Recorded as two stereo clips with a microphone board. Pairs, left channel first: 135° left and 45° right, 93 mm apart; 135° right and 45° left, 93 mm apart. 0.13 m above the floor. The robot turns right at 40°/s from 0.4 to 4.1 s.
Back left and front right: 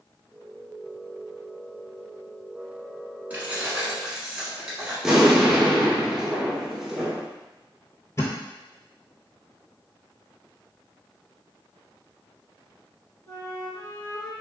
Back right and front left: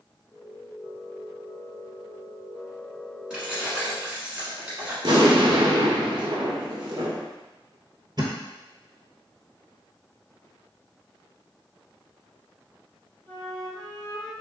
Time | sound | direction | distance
3.3 | keys jangling | 15° right | 1.1 m
5.0 | an explosion | 35° left | 0.8 m
8.2 | a thud | 80° left | 0.9 m
13.3 | a flute | 175° left | 2.0 m